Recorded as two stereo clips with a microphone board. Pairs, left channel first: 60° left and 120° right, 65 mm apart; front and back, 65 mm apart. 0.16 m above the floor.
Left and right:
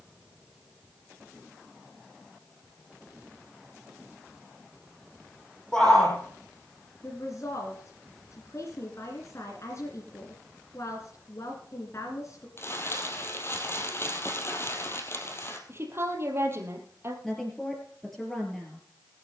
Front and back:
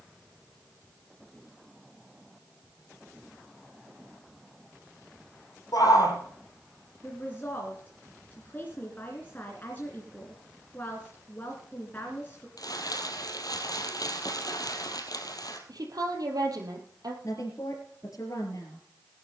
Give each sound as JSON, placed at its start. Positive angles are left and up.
{"t": 5.7, "sound": "a shout", "azimuth_deg": -15, "distance_m": 5.5}
{"t": 7.0, "sound": "a woman speaking", "azimuth_deg": 50, "distance_m": 2.0}
{"t": 12.6, "sound": "crumpling", "azimuth_deg": 10, "distance_m": 2.5}
{"t": 15.7, "sound": "a woman speaking", "azimuth_deg": -170, "distance_m": 4.0}
{"t": 17.2, "sound": "a woman speaking", "azimuth_deg": -25, "distance_m": 4.0}